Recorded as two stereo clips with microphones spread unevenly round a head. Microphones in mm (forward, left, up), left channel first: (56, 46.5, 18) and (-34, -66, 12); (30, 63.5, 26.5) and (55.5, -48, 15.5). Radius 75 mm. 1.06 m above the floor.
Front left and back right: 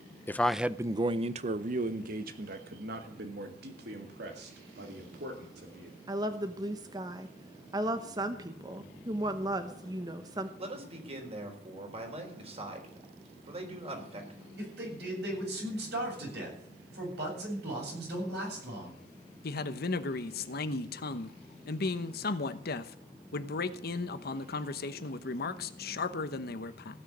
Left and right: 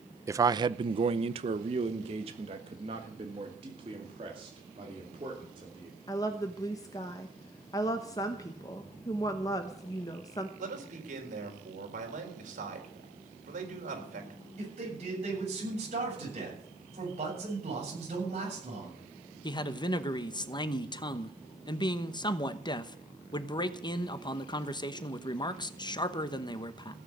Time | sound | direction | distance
0.3 | a man speaking | 25° right | 0.6 m
6.1 | a woman speaking | 170° left | 0.9 m
10.6 | a man speaking | 80° right | 4 m
14.6 | a man speaking | 120° right | 8 m
19.4 | a man speaking | 50° left | 1.1 m